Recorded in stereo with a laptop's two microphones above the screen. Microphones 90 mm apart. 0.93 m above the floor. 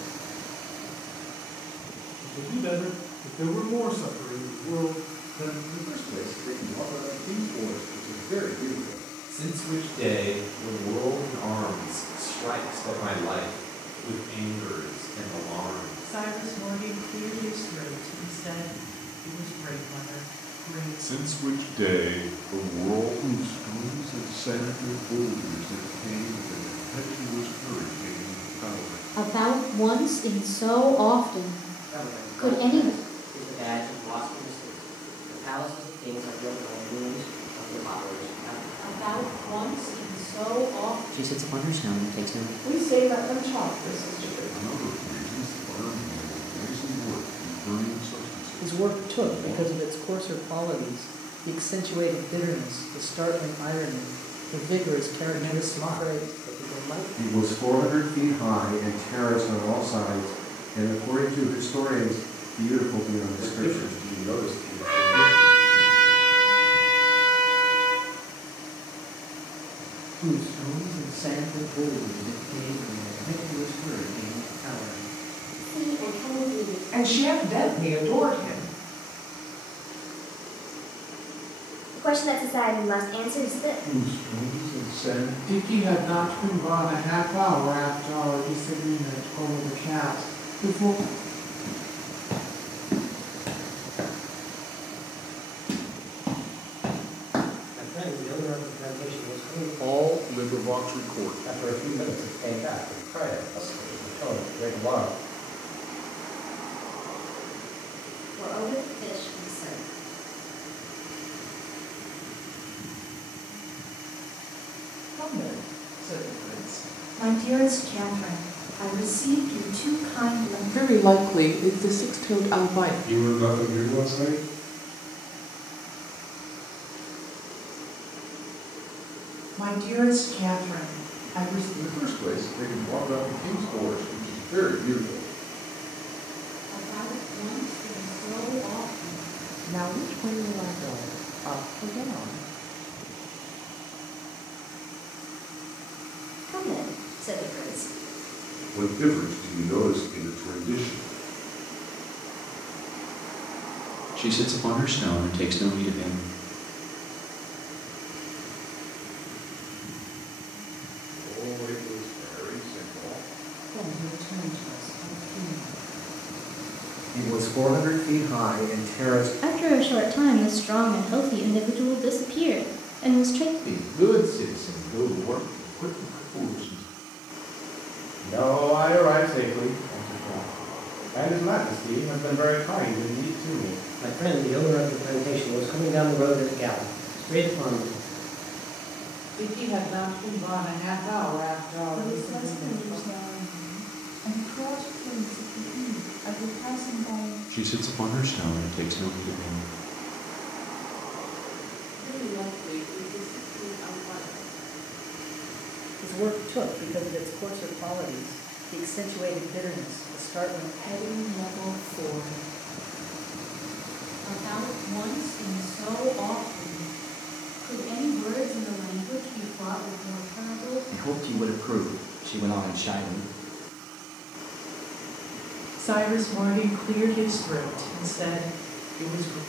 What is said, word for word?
It would be better if there were more suffering in the world than in the first place written on the King's Wars, which is very beautiful. Since which day, when the world in arms strikes at my life with angers and alarms. Cyrus Morgan cleared his throat and said, "It was great, mother, great." Since which day, the world in storms and sand and boulders that came with an impetuous hurricane power. About once in so often, could any is the badge of lost innocence. The palaces of kings are built on ruins of their followers. About once in so often. She sits upon her stone and takes no. We say let them talk, this is true. Another reason is learning amazing work in burning substances. His work took, because of its coarser qualities, the accentuated bitterness, the startling irony, the vigorous characteristic phrase. It was four hundred feet high and terraced on all sides, and according to historians, beautiful beyond description. Do you notice whose stones and sand and boulders that came from the impetuous hurricane power. See, and come with me. And she evidently adored him. The question that society must answer is this. Whose stones and sand? Dicky had not been gone a half hour after our disagreement over the cat. Before. All LibriVox record. After a few minutes, it came back and cried at us in a tone of great alarm. Moreover, the fish and the serpent. Come then, said the prince. My dearest Catherine, I received you too kindly. Very likely it's the six-tailed albino. You were not here last night? My dearest Catherine, I was in the first place, they can walk around the King's Wars, which is very beautiful. About it once and so often. Now which way will I go? Up or down? Come then, said the prince. What difference do you notice in its rendition? She sits upon her stone and takes no heed of him. It was four hundred feet high and terraced. After a short time, the strong and healthy individual disappeared and was trained. Be good citizen, go to work, quit the foolishness. No, I arrived safely, answered Paul. And His Majesty has been very kind indeed to me. My friend, the owner of the plantation, was coming down the road at a gallop, straight upon me. Dicky had not been gone a half hour after our disagreement. And crossed things at the eve. I was passing by. She sits upon her stone and takes no heed of him. Very likely it is sixteen albino. His work took, because of its coarser qualities, the accentuated bitterness, the startling heading level four. About once in so often, could any words in the language be fraught with more terrible? I hoped you would approve, she went on shyly. Cyrus Morgan cleared his throat and said, "It was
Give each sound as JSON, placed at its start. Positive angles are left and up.
{"t": 2.2, "sound": "a man speaking", "side_deg": 15, "distance_m": 1.1}
{"t": 5.7, "sound": "a man speaking", "side_deg": -40, "distance_m": 1.1}
{"t": 9.3, "sound": "a man speaking", "side_deg": -10, "distance_m": 1.1}
{"t": 16.0, "sound": "a woman speaking", "side_deg": 10, "distance_m": 0.9}
{"t": 21.0, "sound": "a man speaking", "side_deg": -50, "distance_m": 0.7}
{"t": 23.2, "sound": "a man speaking", "side_deg": 0, "distance_m": 0.8}
{"t": 29.2, "sound": "a woman speaking", "side_deg": 45, "distance_m": 0.6}
{"t": 31.9, "sound": "a man speaking", "side_deg": -35, "distance_m": 1.6}
{"t": 38.8, "sound": "a woman speaking", "side_deg": -75, "distance_m": 2.5}
{"t": 41.1, "sound": "a man speaking", "side_deg": -35, "distance_m": 0.5}
{"t": 42.6, "sound": "a woman speaking", "side_deg": -55, "distance_m": 1.3}
{"t": 44.5, "sound": "a man speaking", "side_deg": 15, "distance_m": 0.6}
{"t": 48.6, "sound": "a man speaking", "side_deg": -55, "distance_m": 0.6}
{"t": 55.3, "sound": "a man speaking", "side_deg": 30, "distance_m": 0.6}
{"t": 57.2, "sound": "a man speaking", "side_deg": 20, "distance_m": 0.7}
{"t": 63.4, "sound": "a man speaking", "side_deg": -20, "distance_m": 1.4}
{"t": 64.8, "sound": "a trumpet", "side_deg": -20, "distance_m": 1.0}
{"t": 70.2, "sound": "a man speaking", "side_deg": -25, "distance_m": 0.8}
{"t": 75.6, "sound": "a woman speaking", "side_deg": -35, "distance_m": 1.5}
{"t": 76.9, "sound": "a woman speaking", "side_deg": -25, "distance_m": 1.8}
{"t": 82.0, "sound": "a woman speaking", "side_deg": 50, "distance_m": 0.9}
{"t": 83.8, "sound": "a man speaking", "side_deg": -45, "distance_m": 1.8}
{"t": 85.5, "sound": "a woman speaking", "side_deg": -25, "distance_m": 2.0}
{"t": 91.0, "sound": "footsteps", "side_deg": -10, "distance_m": 1.4}
{"t": 97.8, "sound": "a man speaking", "side_deg": -15, "distance_m": 1.4}
{"t": 99.8, "sound": "a man speaking", "side_deg": -30, "distance_m": 0.6}
{"t": 101.4, "sound": "a man speaking", "side_deg": -65, "distance_m": 2.5}
{"t": 108.4, "sound": "a woman speaking", "side_deg": 10, "distance_m": 1.2}
{"t": 115.1, "sound": "a woman speaking", "side_deg": 5, "distance_m": 1.0}
{"t": 117.2, "sound": "a woman speaking", "side_deg": -45, "distance_m": 2.0}
{"t": 120.7, "sound": "a woman speaking", "side_deg": 35, "distance_m": 0.5}
{"t": 123.0, "sound": "a man speaking", "side_deg": -60, "distance_m": 2.5}
{"t": 129.6, "sound": "a woman speaking", "side_deg": -80, "distance_m": 2.5}
{"t": 131.8, "sound": "a man speaking", "side_deg": -35, "distance_m": 1.1}
{"t": 136.7, "sound": "a woman speaking", "side_deg": -60, "distance_m": 1.2}
{"t": 139.7, "sound": "a woman speaking", "side_deg": -20, "distance_m": 0.5}
{"t": 146.5, "sound": "a woman speaking", "side_deg": 0, "distance_m": 0.6}
{"t": 148.7, "sound": "a man speaking", "side_deg": -40, "distance_m": 0.9}
{"t": 154.2, "sound": "a man speaking", "side_deg": 0, "distance_m": 1.5}
{"t": 161.1, "sound": "a man speaking", "side_deg": -20, "distance_m": 0.9}
{"t": 163.7, "sound": "a woman speaking", "side_deg": -50, "distance_m": 0.8}
{"t": 167.1, "sound": "a man speaking", "side_deg": -35, "distance_m": 0.9}
{"t": 169.4, "sound": "a woman speaking", "side_deg": 0, "distance_m": 0.7}
{"t": 173.6, "sound": "a man speaking", "side_deg": 30, "distance_m": 1.0}
{"t": 178.2, "sound": "a man speaking", "side_deg": 45, "distance_m": 0.6}
{"t": 184.0, "sound": "a man speaking", "side_deg": -20, "distance_m": 0.6}
{"t": 189.4, "sound": "a woman speaking", "side_deg": -70, "distance_m": 2.0}
{"t": 191.9, "sound": "a woman speaking", "side_deg": 50, "distance_m": 0.6}
{"t": 197.5, "sound": "a man speaking", "side_deg": 40, "distance_m": 0.6}
{"t": 201.9, "sound": "a woman speaking", "side_deg": -60, "distance_m": 2.0}
{"t": 206.0, "sound": "a man speaking", "side_deg": -25, "distance_m": 0.8}
{"t": 210.8, "sound": "a woman speaking", "side_deg": 35, "distance_m": 0.9}
{"t": 214.2, "sound": "a woman speaking", "side_deg": -15, "distance_m": 2.5}
{"t": 220.9, "sound": "a man speaking", "side_deg": -45, "distance_m": 0.6}
{"t": 225.8, "sound": "a woman speaking", "side_deg": -35, "distance_m": 1.0}